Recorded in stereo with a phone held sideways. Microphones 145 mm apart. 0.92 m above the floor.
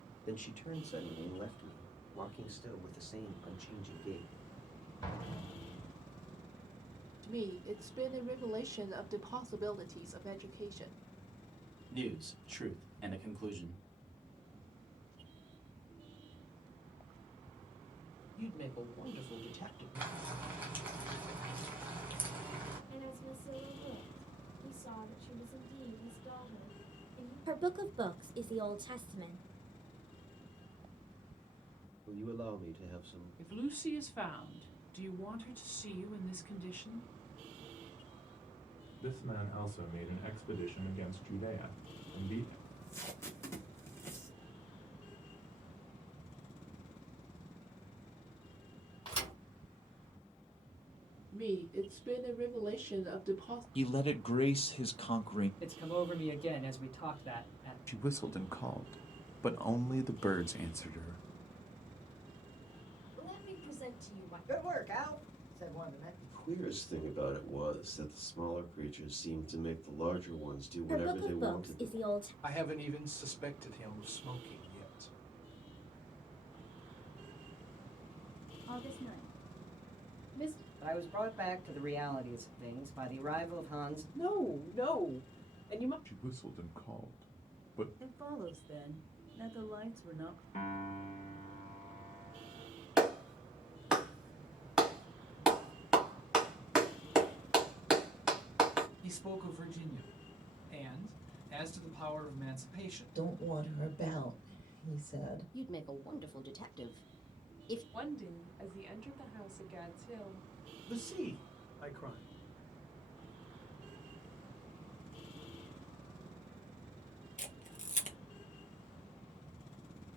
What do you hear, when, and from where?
0.3 s a man speaking: 65° left (ahead or behind), 1.2 m; by 4.3 s 10° right (ahead or behind), 2 m
5.0 s an explosion: 25° left (ahead or behind), 0.9 m
7.2 s a woman speaking: 25° right (ahead or behind), 0.7 m
11.9 s a man speaking: centre (ahead or behind), 2.0 m
18.4 s a woman speaking: 55° left (ahead or behind), 1.7 m
19.9 s frying: 10° right (ahead or behind), 1.4 m
22.9 s a woman speaking: 25° left (ahead or behind), 2.5 m
27.5 s a woman speaking: 30° right (ahead or behind), 0.6 m
32.1 s a man speaking: 15° right (ahead or behind), 0.8 m
33.4 s a woman speaking: 15° left (ahead or behind), 1.0 m
39.0 s a man speaking: 55° left (ahead or behind), 1.1 m
42.6 s tape being pulled: 20° left (ahead or behind), 0.9 m
49.0 s a thud: 35° left (ahead or behind), 2.5 m
51.3 s a woman speaking: 10° right (ahead or behind), 2 m
53.8 s a man speaking: 45° left (ahead or behind), 0.6 m
55.6 s a man speaking: 40° left (ahead or behind), 1.2 m
57.9 s a man speaking: 20° left (ahead or behind), 0.5 m
63.2 s a woman speaking: 55° left (ahead or behind), 1.6 m
64.5 s a man speaking: 20° left (ahead or behind), 1.7 m
66.2 s a man speaking: 45° left (ahead or behind), 1.5 m
70.9 s a woman speaking: 35° left (ahead or behind), 1.3 m
72.4 s a man speaking: 15° left (ahead or behind), 1.6 m
78.7 s a woman speaking: 35° left (ahead or behind), 1.0 m
80.8 s a man speaking: 15° right (ahead or behind), 1.2 m
84.2 s a woman speaking: 30° left (ahead or behind), 1.7 m
86.0 s a man speaking: 20° left (ahead or behind), 0.6 m
88.0 s a woman speaking: 15° right (ahead or behind), 0.6 m
90.5 s a piano: 55° left (ahead or behind), 0.8 m
93.0 s a clap: 5° right (ahead or behind), 1.6 m
99.0 s a man speaking: centre (ahead or behind), 2.0 m
103.2 s a woman speaking: 65° left (ahead or behind), 1.3 m
105.5 s a woman speaking: 30° left (ahead or behind), 0.6 m
107.9 s a woman speaking: 5° right (ahead or behind), 1.8 m
110.9 s a man speaking: 10° left (ahead or behind), 0.9 m
117.4 s a camera shutter: 60° left (ahead or behind), 0.8 m